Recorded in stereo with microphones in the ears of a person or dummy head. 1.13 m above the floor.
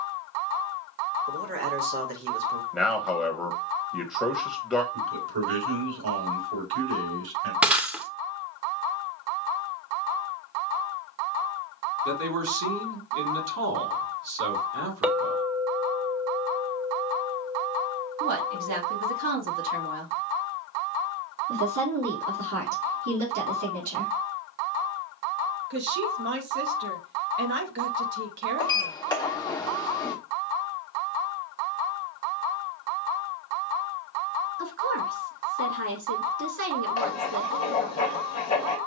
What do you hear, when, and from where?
1.3 s a man speaking: 40° right (ahead or behind), 1.3 m
2.7 s a man speaking: centre (ahead or behind), 0.8 m
4.9 s a man speaking: 80° right, 3 m
7.6 s breaking glass: 10° right (ahead or behind), 0.6 m
12.1 s a man speaking: 85° right, 3 m
15.0 s a clink: 10° right (ahead or behind), 0.7 m
18.2 s a woman speaking: 55° right (ahead or behind), 2.5 m
21.5 s a woman speaking: 80° right, 3.5 m
25.7 s a woman speaking: 45° right (ahead or behind), 0.9 m
28.6 s a sliding door: 20° left (ahead or behind), 0.7 m
34.6 s a woman speaking: 45° right (ahead or behind), 2 m
37.0 s writing: 40° left (ahead or behind), 1.1 m